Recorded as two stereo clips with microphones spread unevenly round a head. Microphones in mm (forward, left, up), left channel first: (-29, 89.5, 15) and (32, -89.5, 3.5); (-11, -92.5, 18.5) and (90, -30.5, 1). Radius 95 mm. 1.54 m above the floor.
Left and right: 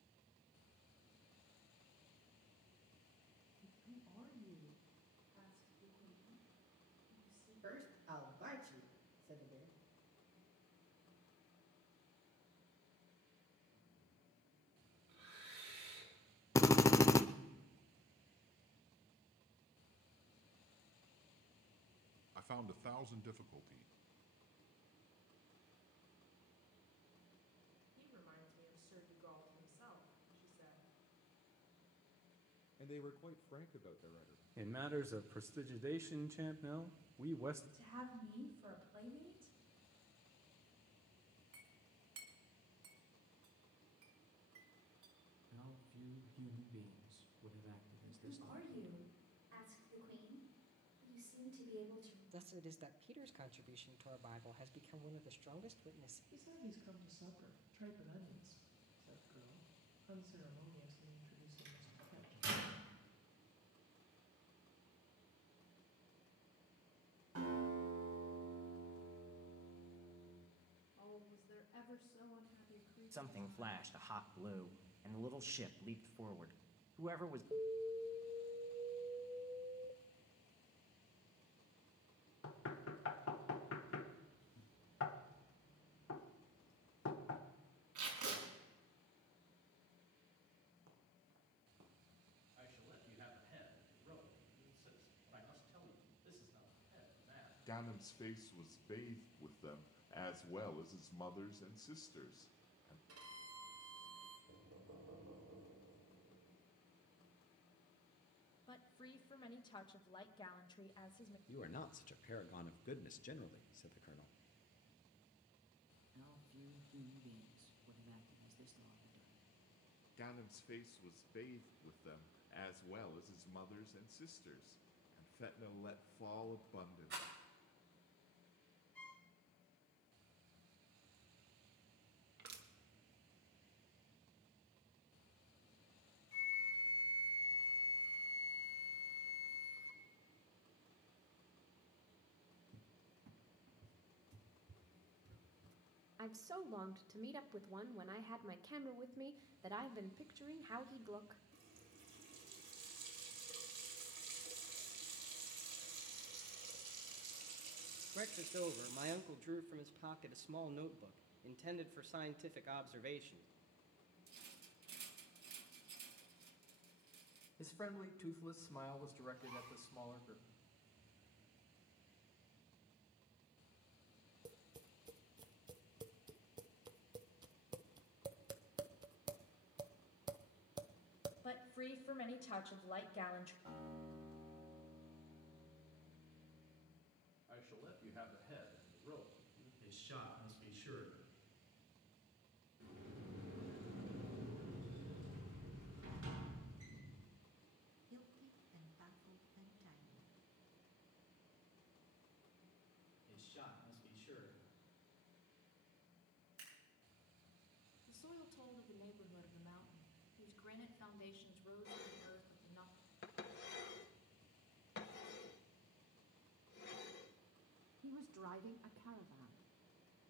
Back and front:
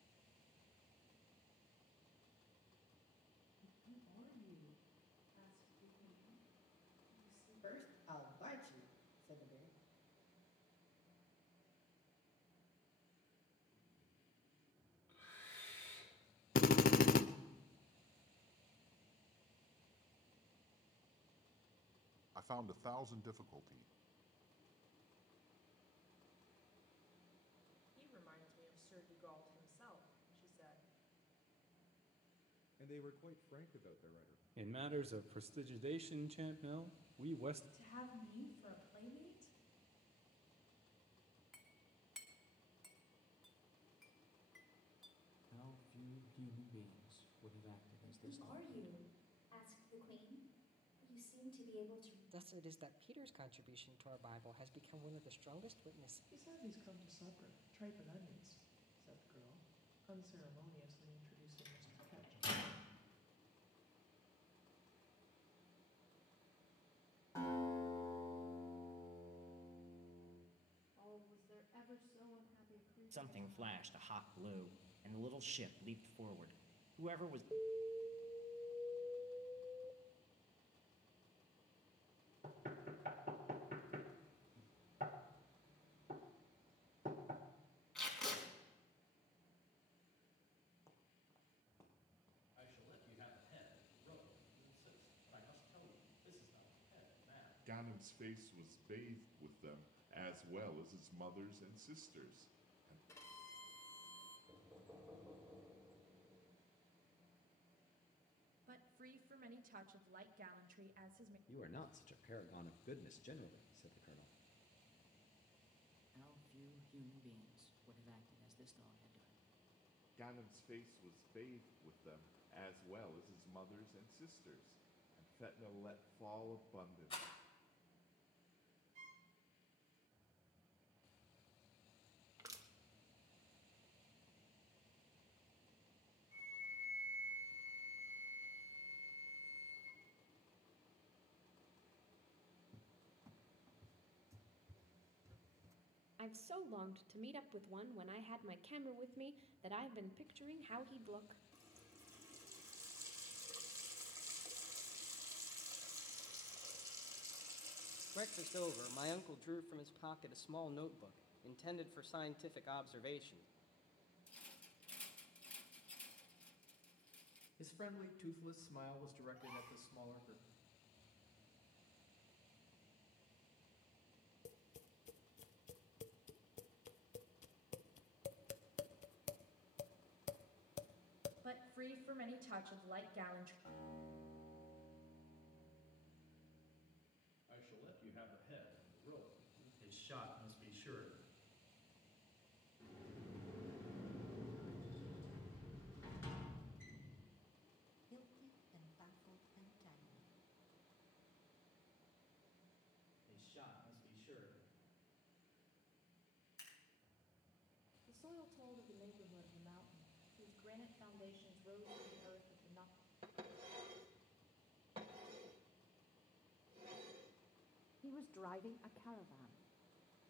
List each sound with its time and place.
3.6 s a woman speaking: 170° right, 1.7 m; by 7.5 s 130° right, 7 m
7.6 s a man speaking: 120° right, 4.5 m
13.7 s breathing: 80° right, 5 m
16.6 s a drill: 175° right, 0.5 m
22.4 s a man speaking: 30° right, 0.6 m
28.0 s a woman speaking: 65° right, 2.5 m
32.8 s a man speaking: 170° left, 0.5 m
34.6 s a man speaking: 5° left, 0.7 m
37.7 s a woman speaking: 135° right, 3.5 m
41.5 s a clink: 60° right, 2.5 m
45.5 s a man speaking: 95° right, 1.2 m
48.0 s a woman speaking: 105° right, 8 m
52.3 s a man speaking: 10° right, 0.8 m
56.3 s a woman speaking: 55° right, 2 m
61.6 s a microwave: 100° right, 5 m
67.3 s a guitar: 85° right, 8.5 m
71.0 s a woman speaking: 145° left, 1.9 m
73.1 s a man speaking: 5° left, 1.0 m
77.5 s an alarm: 25° right, 0.9 m
82.4 s knocking: 90° left, 1.4 m
88.0 s tape being pulled: 65° right, 5 m
90.9 s footsteps: 85° right, 4.5 m; by 92.4 s 90° right, 5.5 m
92.5 s a man speaking: 125° right, 9 m
97.7 s a man speaking: 35° left, 0.7 m
103.1 s a violin: 85° right, 3.5 m
104.5 s knocking: 55° right, 4.5 m
108.7 s a woman speaking: 40° left, 0.9 m
111.5 s a man speaking: 160° left, 0.9 m
116.1 s a man speaking: 55° right, 2.5 m
120.2 s a man speaking: 135° left, 0.7 m
127.1 s a rattle: 110° right, 7 m
128.9 s a violin: 30° left, 1.1 m
132.4 s crushing: 30° right, 1.5 m
136.3 s a flute: 110° left, 2.5 m
142.7 s a cupboard door: 35° right, 0.7 m
146.2 s a woman speaking: straight ahead, 0.9 m
151.5 s a running tap: 40° right, 4 m
158.2 s a man speaking: 115° right, 0.7 m
164.3 s a rattle: 80° right, 1.2 m
167.6 s a man speaking: 175° right, 1.8 m
169.3 s a gasp: 50° right, 8.5 m
174.4 s tapping: 140° right, 0.6 m
181.4 s a woman speaking: 55° left, 1.6 m
183.7 s a guitar: 135° right, 6.5 m
187.5 s a man speaking: 150° right, 5 m
189.8 s a man speaking: 45° right, 6 m
192.8 s a sliding door: 80° right, 9 m
198.1 s a woman speaking: 95° right, 2 m
203.3 s a man speaking: 160° left, 4.5 m
206.6 s scissors: 90° right, 8.5 m
208.1 s a woman speaking: 110° left, 3 m
211.8 s dishes clattering: 95° left, 1.1 m
218.0 s a woman speaking: 70° right, 0.7 m